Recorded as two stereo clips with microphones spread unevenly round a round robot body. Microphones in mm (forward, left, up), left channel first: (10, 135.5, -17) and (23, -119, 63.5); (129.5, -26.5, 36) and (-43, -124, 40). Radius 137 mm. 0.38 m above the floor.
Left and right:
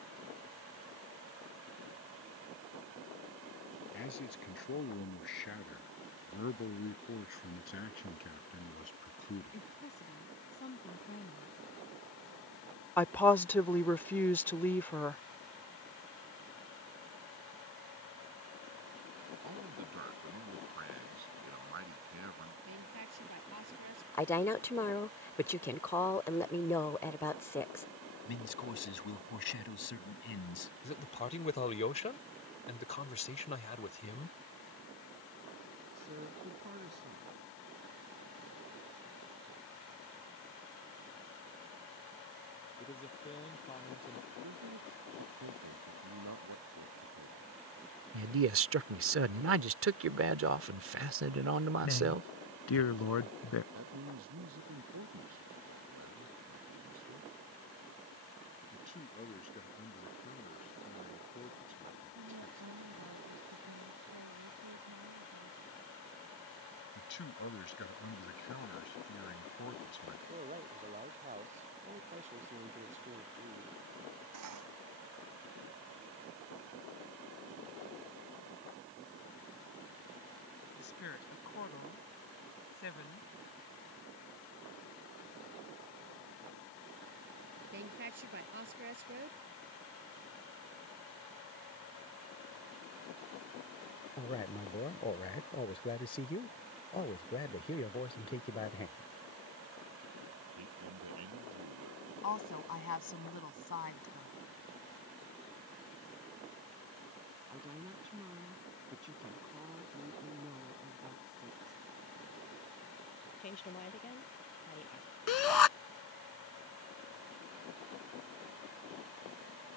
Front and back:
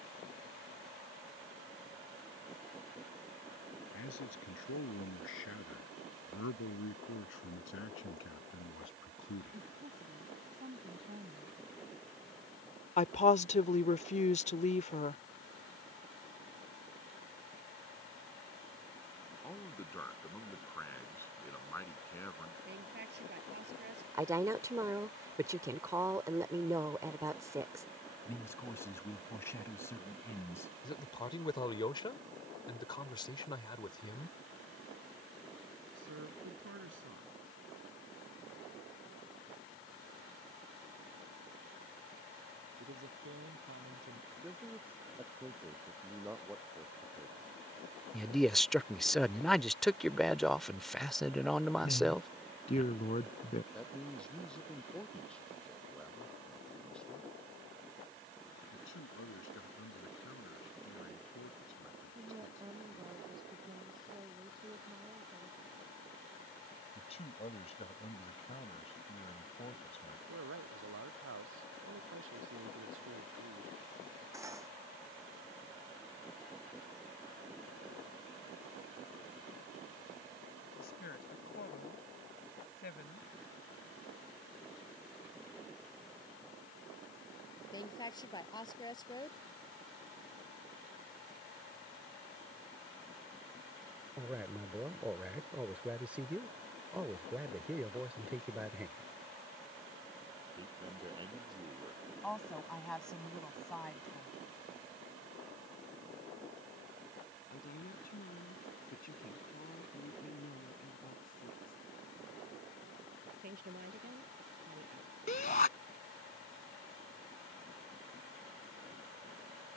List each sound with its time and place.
3.9 s a man speaking: 50° left; by 9.6 s 40° left
9.5 s a woman speaking: 150° left
13.0 s a woman speaking: 40° left
19.4 s a man speaking: 50° right
22.7 s a woman speaking: 120° right
24.1 s a woman speaking: 140° left
28.2 s a man speaking: 110° left
30.8 s a man speaking: 85° left
36.0 s a woman speaking: 145° right
42.8 s a man speaking: 165° left
44.3 s a man speaking: 70° right
48.1 s a man speaking: 55° right
51.8 s a man speaking: 95° left
53.7 s a man speaking: 55° right
58.7 s a man speaking: 30° left
62.1 s a woman speaking: 85° right
67.0 s a man speaking: 90° left
70.3 s a man speaking: 150° right
74.3 s cutlery clinking: 75° right
80.8 s a woman speaking: 65° left
87.7 s a woman speaking: 40° right
94.2 s a man speaking: 130° left
100.6 s a man speaking: 85° right
102.2 s a woman speaking: 115° left
107.5 s a woman speaking: 10° right
113.4 s a woman speaking: 155° left
115.3 s a shout: 90° left